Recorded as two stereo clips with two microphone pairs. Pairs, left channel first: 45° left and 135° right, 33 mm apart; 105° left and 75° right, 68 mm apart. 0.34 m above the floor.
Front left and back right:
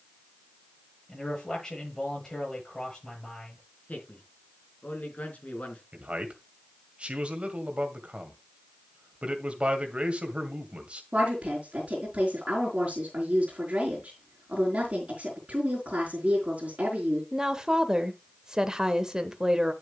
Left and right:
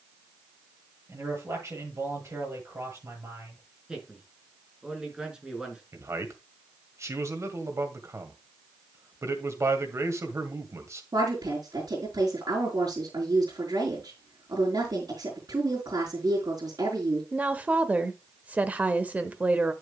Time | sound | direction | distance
1.1 | a man speaking | 25° right | 8 m
3.9 | a man speaking | 5° left | 4 m
5.9 | a man speaking | 100° right | 2.0 m
11.1 | a woman speaking | 90° right | 4.5 m
17.3 | a woman speaking | 100° right | 0.9 m